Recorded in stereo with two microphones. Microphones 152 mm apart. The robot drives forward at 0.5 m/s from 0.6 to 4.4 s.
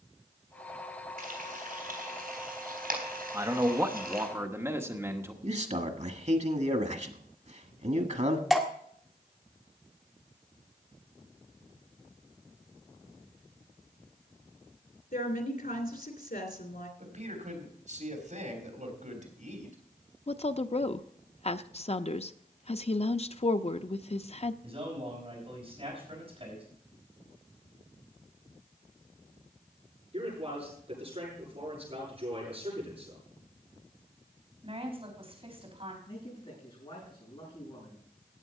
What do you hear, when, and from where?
1.2 s frying: 65° right (ahead or behind), 4 m; by 4.3 s 85° right, 3.5 m
3.3 s a man speaking: 20° right (ahead or behind), 1.1 m
5.4 s a man speaking: 50° right (ahead or behind), 1.4 m
8.5 s dripping: centre (ahead or behind), 1.7 m
15.1 s a woman speaking: 70° left (ahead or behind), 2.5 m
17.0 s a man speaking: 55° right (ahead or behind), 3.5 m
20.3 s a woman speaking: 40° left (ahead or behind), 0.5 m
24.6 s a man speaking: 40° right (ahead or behind), 5 m
30.1 s a man speaking: 35° right (ahead or behind), 10 m
34.6 s a woman speaking: 40° right (ahead or behind), 4 m
36.1 s a man speaking: 35° left (ahead or behind), 8.5 m